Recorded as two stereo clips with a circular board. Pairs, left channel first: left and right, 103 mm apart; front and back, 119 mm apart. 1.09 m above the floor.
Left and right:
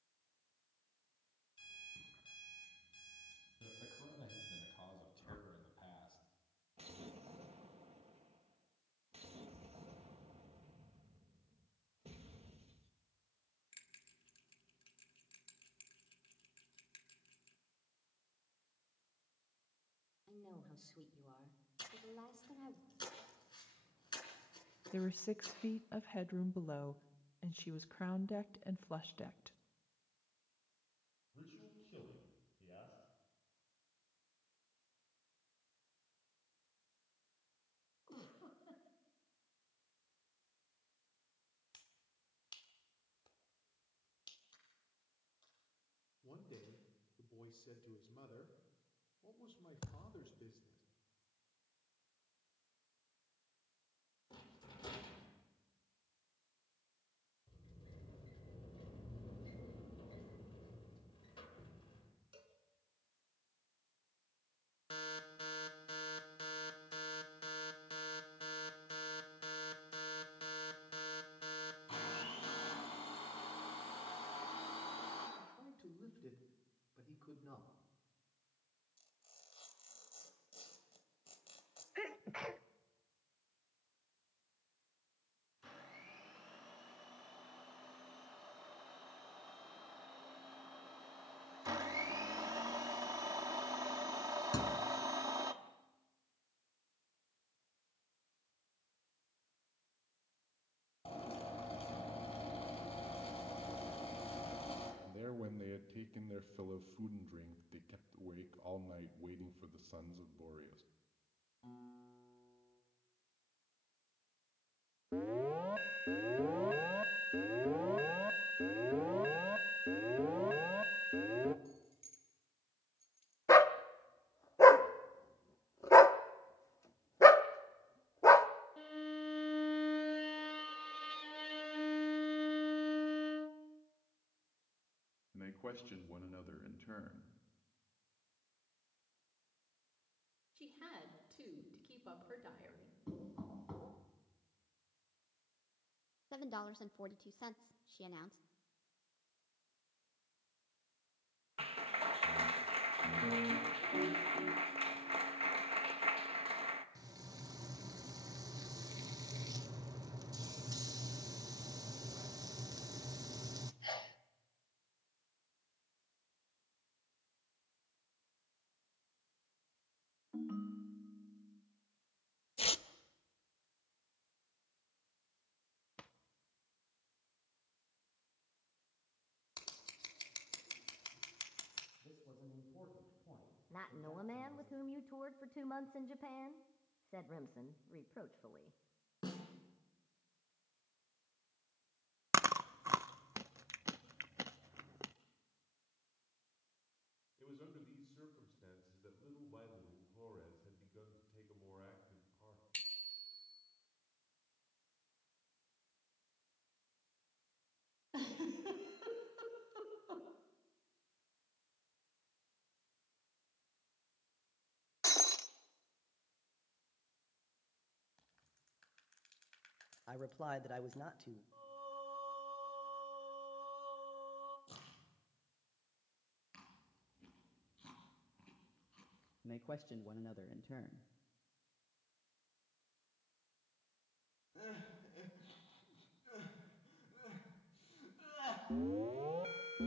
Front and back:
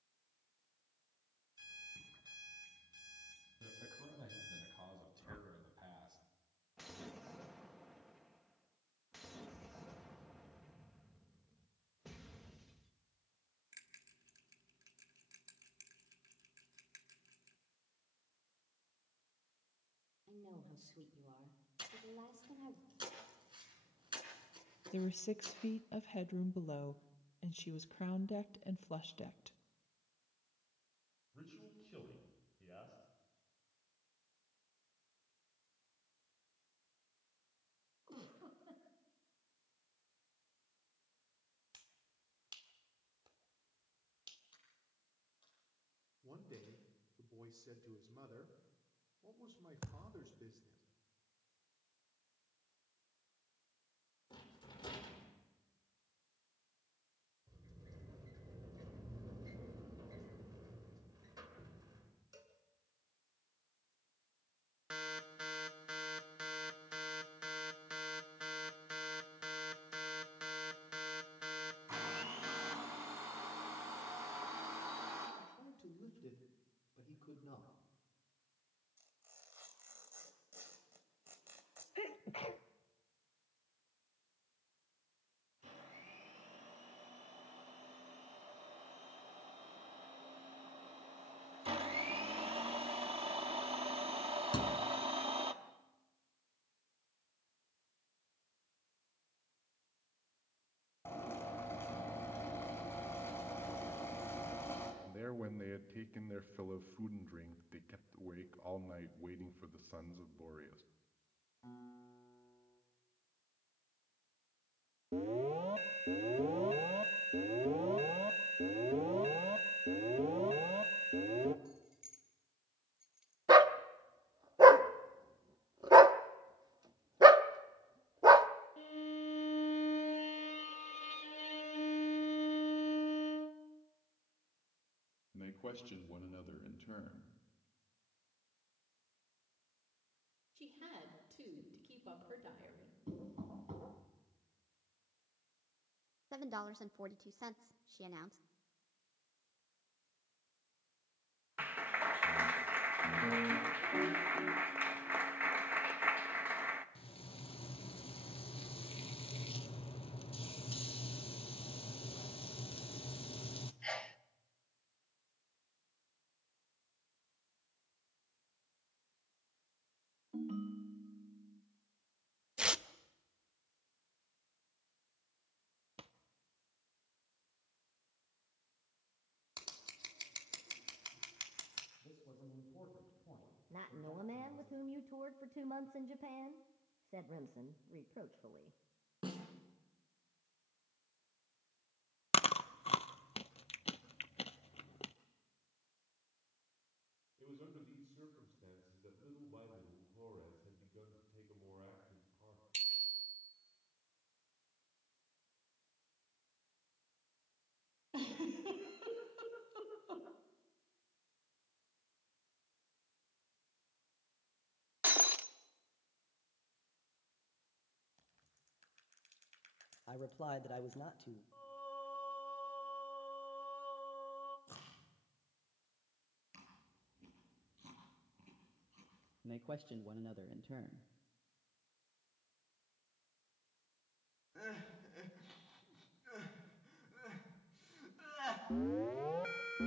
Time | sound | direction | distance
1.6 | an alarm clock | 125° left | 7.5 m
3.6 | a man speaking | 125° left | 6 m
5.2 | a whoosh | 75° left | 0.5 m
6.8 | an explosion | 90° right | 1.1 m
13.7 | a bell | 120° left | 1.6 m
20.3 | a woman speaking | 175° left | 3 m
21.8 | breathing | 130° left | 5 m
24.9 | a woman speaking | 20° left | 0.8 m
31.3 | a man speaking | 85° left | 5 m
38.1 | a giggle | 130° left | 3 m
41.7 | a finger snap | 130° left | 2 m
44.5 | a dropped coin | 50° left | 8.5 m
46.2 | a man speaking | 125° left | 3 m
49.8 | a thud | 115° left | 1.2 m
54.3 | a rattle | 50° left | 5 m
57.5 | a sliding door | 125° left | 3.5 m
62.3 | a cowbell | 120° right | 2.5 m
64.9 | an alarm | 100° left | 2 m
71.9 | a blender | 115° left | 9.5 m
75.4 | a man speaking | 15° left | 4 m
79.0 | tearing paper | 110° left | 2.5 m
82.0 | a sneeze | 10° right | 0.7 m
85.6 | a blender | straight behind | 8.5 m
91.7 | a blender | 145° right | 1.3 m
94.5 | a thud | 40° left | 1.9 m
101.0 | a drill | 70° left | 5 m
105.0 | a man speaking | 105° right | 1.7 m
111.6 | a guitar | 65° left | 6 m
115.1 | an alarm | 165° right | 1.1 m
121.7 | keys jangling | 95° left | 3 m
123.5 | a dog barking | 140° left | 0.7 m
128.8 | a violin | 5° left | 1.2 m
135.3 | a man speaking | 25° left | 2.5 m
140.6 | a woman speaking | 170° right | 3.5 m
143.1 | knocking | straight behind | 8.5 m
146.3 | a woman speaking | 125° left | 0.7 m
151.6 | a clap | 105° right | 1.0 m
156.9 | frying | 35° right | 0.7 m
163.8 | a sneeze | 80° left | 0.6 m
170.3 | a ringtone | 155° right | 0.8 m
172.6 | tearing paper | 100° left | 0.6 m
176.0 | a pop | 165° left | 0.7 m
179.6 | scissors | 130° left | 2 m
182.0 | a man speaking | 45° left | 6 m
183.7 | a woman speaking | 165° left | 0.8 m
189.2 | a snare drum | 135° left | 4.5 m
192.3 | chewing | 30° right | 0.6 m
197.4 | a man speaking | 175° left | 3.5 m
202.7 | a bicycle bell | 165° left | 2.5 m
208.1 | a giggle | 140° right | 4 m
215.0 | breaking glass | 120° left | 0.7 m
218.2 | a crack | 175° left | 4 m
220.1 | a man speaking | 10° right | 1.0 m
221.5 | singing | 75° right | 1.5 m
224.7 | a crack | 70° left | 8.5 m
226.5 | chewing | 170° left | 7 m
229.4 | a man speaking | 140° left | 0.8 m
234.6 | crying | 95° left | 4 m
238.7 | an alarm | 85° right | 1.0 m